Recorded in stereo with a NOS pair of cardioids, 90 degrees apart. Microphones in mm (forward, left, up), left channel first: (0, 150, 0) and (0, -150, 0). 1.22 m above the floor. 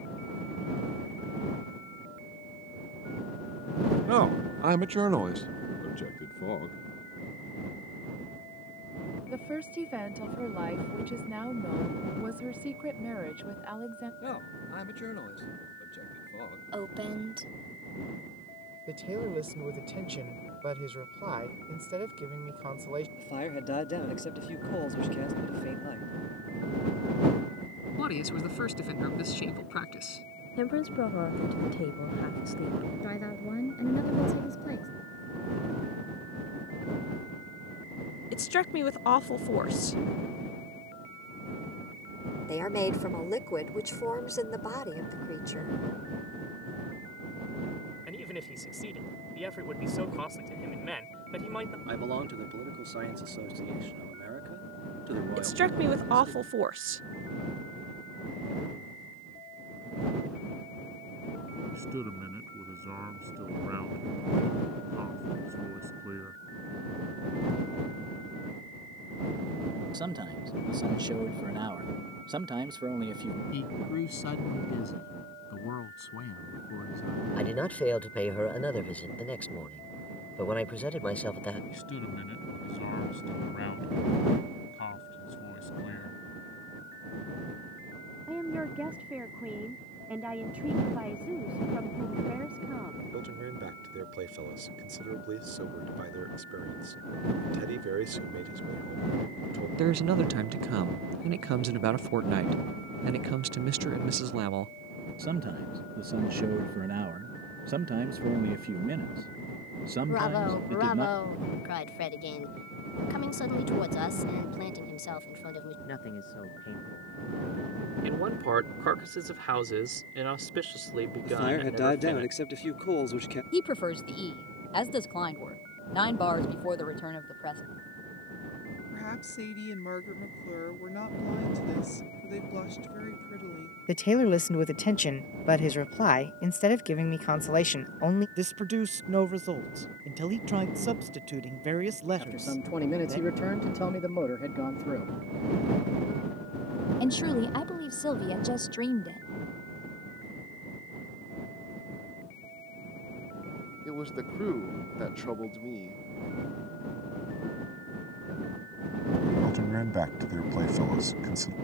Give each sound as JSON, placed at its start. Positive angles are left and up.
{"t": 4.1, "sound": "a man speaking", "azimuth_deg": -55}
{"t": 9.3, "sound": "a woman speaking", "azimuth_deg": -5}
{"t": 14.2, "sound": "a man speaking", "azimuth_deg": 35}
{"t": 16.7, "sound": "a woman speaking", "azimuth_deg": -15}
{"t": 18.9, "sound": "a man speaking", "azimuth_deg": -20}
{"t": 23.2, "sound": "a man speaking", "azimuth_deg": 25}
{"t": 28.0, "sound": "a man speaking", "azimuth_deg": 55}
{"t": 30.6, "sound": "a woman speaking", "azimuth_deg": 55}
{"t": 33.0, "sound": "a woman speaking", "azimuth_deg": 10}
{"t": 38.3, "sound": "a woman speaking", "azimuth_deg": 45}
{"t": 42.5, "sound": "a woman speaking", "azimuth_deg": 10}
{"t": 48.1, "sound": "a man speaking", "azimuth_deg": 0}
{"t": 51.9, "sound": "a man speaking", "azimuth_deg": -50}
{"t": 55.4, "sound": "a woman speaking", "azimuth_deg": -45}
{"t": 61.7, "sound": "a man speaking", "azimuth_deg": -10}
{"t": 69.9, "sound": "a man speaking", "azimuth_deg": -15}
{"t": 73.5, "sound": "a man speaking", "azimuth_deg": 65}
{"t": 77.4, "sound": "a man speaking", "azimuth_deg": 5}
{"t": 81.7, "sound": "a man speaking", "azimuth_deg": 45}
{"t": 88.3, "sound": "a woman speaking", "azimuth_deg": -5}
{"t": 93.1, "sound": "a man speaking", "azimuth_deg": -50}
{"t": 99.8, "sound": "a man speaking", "azimuth_deg": -60}
{"t": 105.2, "sound": "a man speaking", "azimuth_deg": -30}
{"t": 110.1, "sound": "a woman speaking", "azimuth_deg": 65}
{"t": 115.8, "sound": "a man speaking", "azimuth_deg": 40}
{"t": 118.0, "sound": "a man speaking", "azimuth_deg": -50}
{"t": 121.2, "sound": "a man speaking", "azimuth_deg": 35}
{"t": 123.5, "sound": "a woman speaking", "azimuth_deg": 15}
{"t": 128.9, "sound": "a woman speaking", "azimuth_deg": 35}
{"t": 133.9, "sound": "a man speaking", "azimuth_deg": 25}
{"t": 138.4, "sound": "a man speaking", "azimuth_deg": -25}
{"t": 142.2, "sound": "a man speaking", "azimuth_deg": 10}
{"t": 147.0, "sound": "a woman speaking", "azimuth_deg": 15}
{"t": 153.8, "sound": "a man speaking", "azimuth_deg": 0}
{"t": 159.4, "sound": "a man speaking", "azimuth_deg": -10}